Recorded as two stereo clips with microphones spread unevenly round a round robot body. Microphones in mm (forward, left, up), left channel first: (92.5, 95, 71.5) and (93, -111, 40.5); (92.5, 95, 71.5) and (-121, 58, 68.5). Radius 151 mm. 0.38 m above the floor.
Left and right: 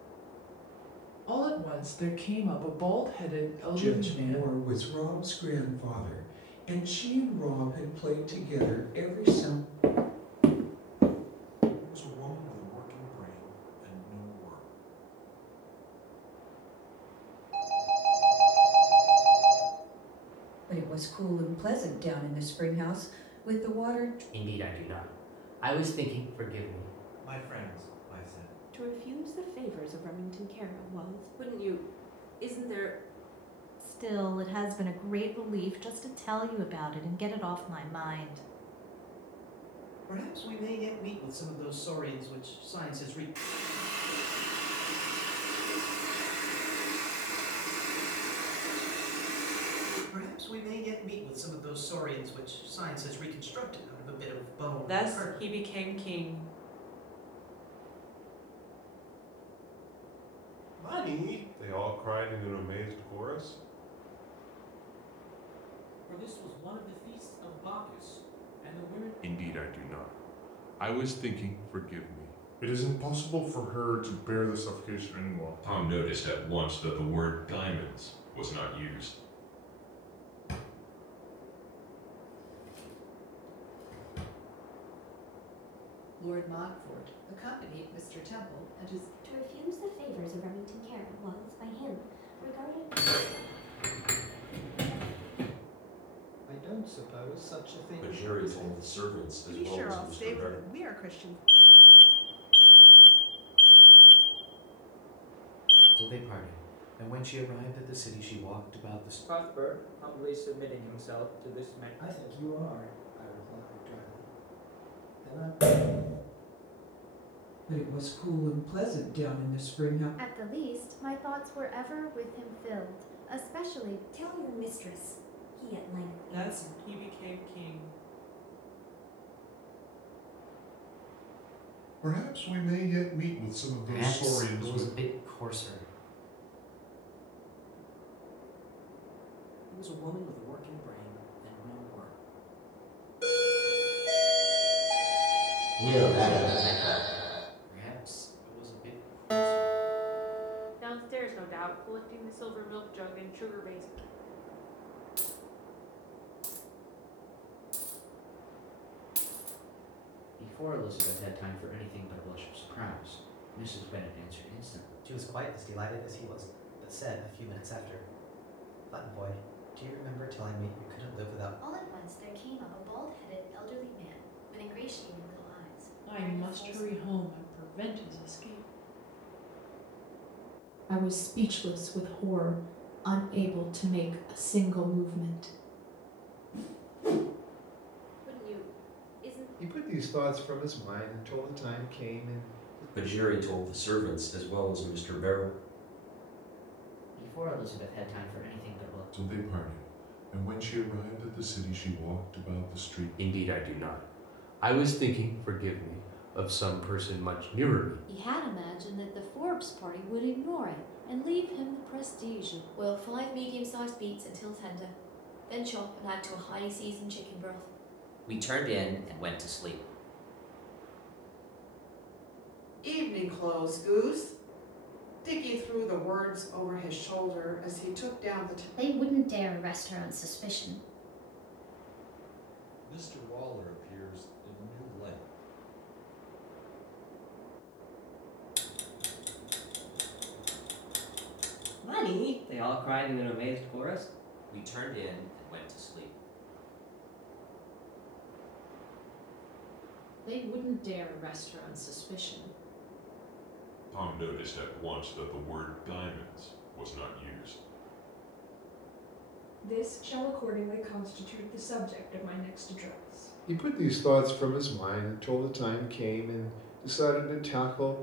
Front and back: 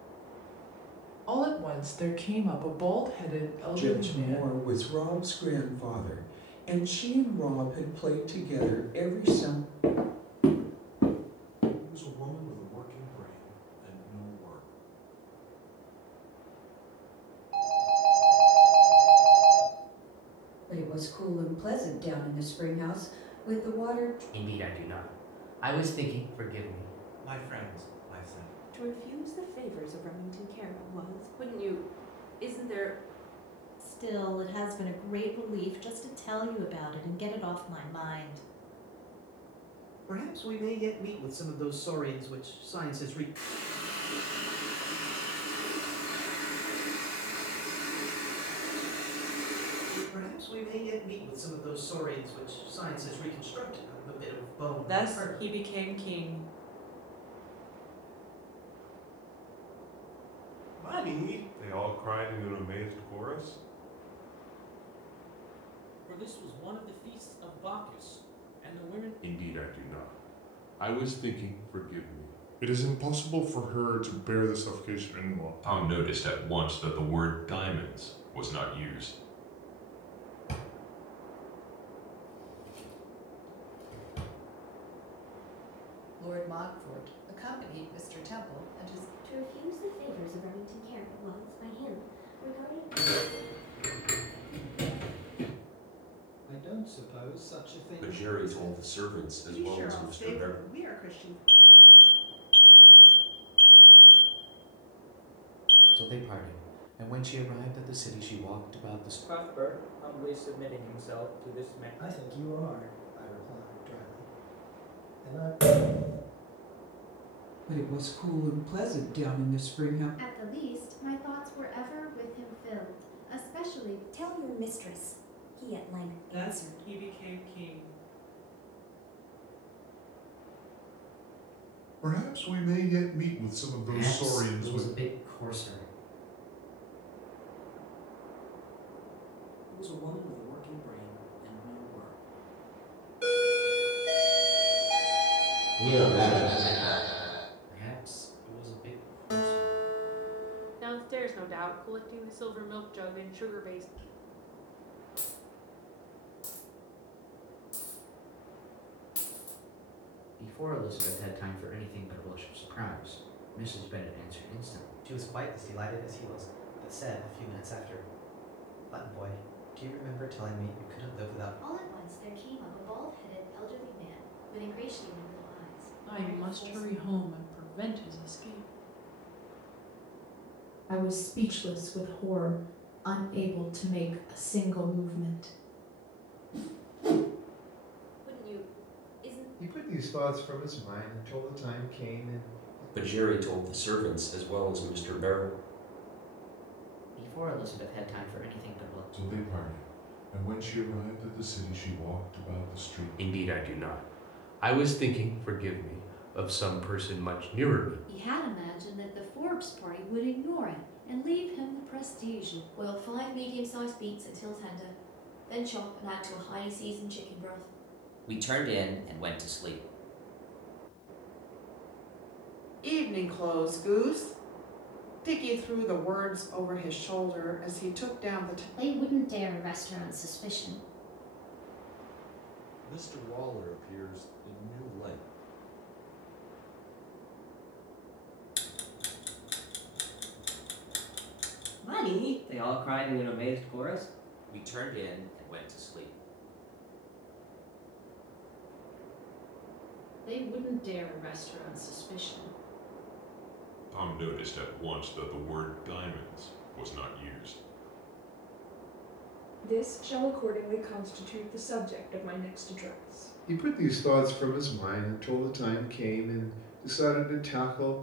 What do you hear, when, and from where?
1.3 s a woman speaking: 105° left, 1.9 m; by 4.6 s 75° right, 1.8 m
3.8 s a woman speaking: 85° left, 1.8 m
8.6 s footsteps: 50° right, 2 m; by 11.7 s 10° right, 0.8 m
11.8 s a man speaking: 70° right, 1.8 m
17.5 s a phone ringing: 135° right, 0.7 m
20.7 s a woman speaking: 60° right, 2.0 m
24.3 s a man speaking: 115° right, 1.0 m
27.2 s a man speaking: 165° left, 1.0 m
28.7 s a woman speaking: 45° right, 0.9 m
31.4 s a woman speaking: 95° right, 0.8 m
33.8 s a woman speaking: 25° right, 0.9 m
40.1 s a man speaking: 75° left, 1.7 m
43.4 s a running tap: 40° right, 2.0 m
50.1 s a man speaking: 75° right, 2 m
54.9 s a woman speaking: 145° right, 0.8 m
60.8 s a man speaking: 105° right, 0.9 m
66.1 s a man speaking: 135° left, 2.0 m
69.2 s a man speaking: 20° right, 0.8 m
72.6 s a man speaking: 175° left, 0.9 m
75.6 s a man speaking: 95° left, 2.5 m
80.5 s a drawer: 70° left, 1.4 m
86.2 s a woman speaking: 115° left, 2 m
89.2 s a woman speaking: 55° right, 2 m
92.9 s a bell: straight ahead, 1.0 m
96.5 s a man speaking: 25° right, 1.6 m
98.0 s a man speaking: 165° left, 1.2 m
99.5 s a woman speaking: 15° right, 1.0 m
101.5 s a fire alarm: 75° left, 2 m
106.0 s a man speaking: 175° left, 1.0 m
109.3 s a man speaking: 55° right, 1.1 m
112.0 s a man speaking: 90° left, 2.5 m
115.6 s a pop: 95° left, 2.5 m
117.7 s a woman speaking: 125° left, 2 m
120.2 s a woman speaking: 25° right, 1.1 m
124.1 s a woman speaking: 115° left, 1.7 m
126.3 s a woman speaking: 30° right, 1.7 m
132.0 s a man speaking: 80° left, 1.8 m
133.9 s a man speaking: 5° right, 1.6 m
139.7 s a man speaking: 25° left, 1.1 m
143.2 s a doorbell: 100° right, 1.6 m
147.7 s a man speaking: 50° left, 1.5 m
149.3 s a guitar: 5° left, 0.8 m
150.8 s a woman speaking: 170° left, 0.8 m
154.0 s a dropped coin: 30° right, 1.8 m
160.4 s a man speaking: 75° left, 1.4 m
165.1 s a man speaking: 85° right, 1.2 m
171.6 s a woman speaking: 70° right, 2.5 m
176.1 s a woman speaking: 60° left, 1.2 m
180.9 s a woman speaking: 60° right, 1.1 m
186.5 s a whoosh: 175° left, 1.0 m
188.3 s a woman speaking: 145° right, 0.8 m
189.6 s a man speaking: 60° right, 1.5 m
192.9 s a man speaking: 135° left, 2 m
197.2 s a man speaking: 145° left, 1.4 m
199.1 s a man speaking: 50° right, 2 m
203.2 s a man speaking: 90° right, 0.9 m
208.1 s a woman speaking: 20° left, 1.0 m
212.8 s a woman speaking: 65° right, 1.7 m
218.3 s a man speaking: 160° right, 0.9 m
222.8 s a woman speaking: 95° left, 1.8 m
228.8 s a woman speaking: 60° right, 2.5 m
232.8 s a man speaking: 80° left, 1.5 m
238.6 s ticking: 30° left, 0.7 m
241.8 s a man speaking: 40° left, 1.0 m
244.5 s a man speaking: 120° right, 1.3 m
250.3 s a woman speaking: 65° right, 1.2 m
253.9 s a man speaking: 160° left, 1.3 m
259.6 s a woman speaking: 140° left, 1.8 m
263.5 s a man speaking: 25° left, 1.2 m